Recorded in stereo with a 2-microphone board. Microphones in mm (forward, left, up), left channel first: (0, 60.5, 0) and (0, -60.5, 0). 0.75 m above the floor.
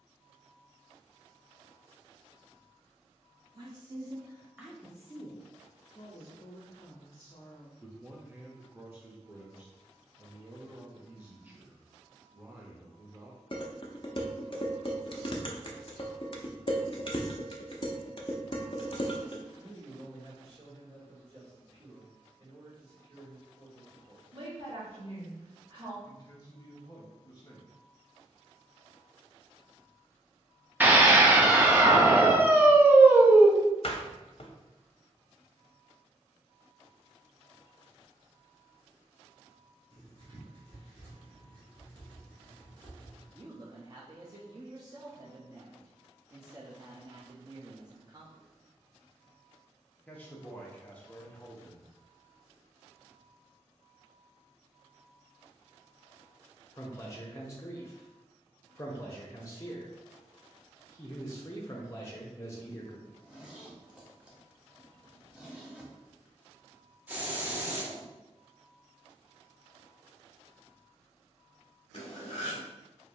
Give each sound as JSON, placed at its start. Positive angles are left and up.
{"t": 3.5, "sound": "a woman speaking", "side_deg": -40, "distance_m": 0.9}
{"t": 5.9, "sound": "a woman speaking", "side_deg": 40, "distance_m": 1.0}
{"t": 7.8, "sound": "a man speaking", "side_deg": -15, "distance_m": 0.6}
{"t": 13.5, "sound": "dishes clattering", "side_deg": 45, "distance_m": 0.5}
{"t": 19.5, "sound": "a man speaking", "side_deg": -45, "distance_m": 1.6}
{"t": 24.3, "sound": "a woman speaking", "side_deg": -45, "distance_m": 1.4}
{"t": 26.1, "sound": "a man speaking", "side_deg": 35, "distance_m": 0.9}
{"t": 30.8, "sound": "a scream", "side_deg": -15, "distance_m": 0.5}
{"t": 33.8, "sound": "a door slam", "side_deg": 55, "distance_m": 0.5}
{"t": 39.9, "sound": "writing", "side_deg": -40, "distance_m": 1.5}
{"t": 43.3, "sound": "a man speaking", "side_deg": -35, "distance_m": 0.6}
{"t": 50.1, "sound": "a man speaking", "side_deg": 15, "distance_m": 0.7}
{"t": 56.8, "sound": "a man speaking", "side_deg": 25, "distance_m": 0.6}
{"t": 63.1, "sound": "a zipper", "side_deg": -5, "distance_m": 0.9}
{"t": 67.1, "sound": "a hiss", "side_deg": -15, "distance_m": 0.7}
{"t": 71.9, "sound": "cutlery clinking", "side_deg": 55, "distance_m": 1.0}